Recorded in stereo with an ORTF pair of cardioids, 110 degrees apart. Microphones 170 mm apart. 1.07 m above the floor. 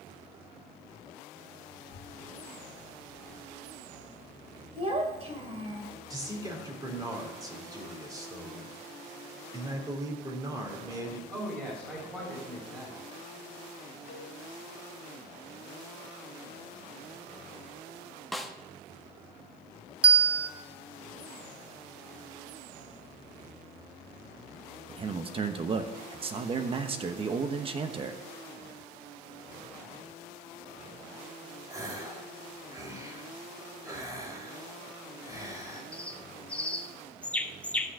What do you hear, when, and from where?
1.8 s a child speaking: 55° left, 1.3 m; by 4.1 s 20° left, 2.5 m
4.8 s a child speaking: 35° right, 3 m
6.1 s a man speaking: 20° right, 3 m
11.3 s a man speaking: 10° right, 4.5 m
14.1 s a cowbell: 60° left, 2.5 m
18.3 s a snare drum: straight ahead, 0.8 m
20.0 s a bell: 30° right, 1.0 m
24.9 s a man speaking: 30° right, 1.1 m
31.7 s a gasp: 20° right, 1.9 m
35.9 s a bird: 5° left, 0.7 m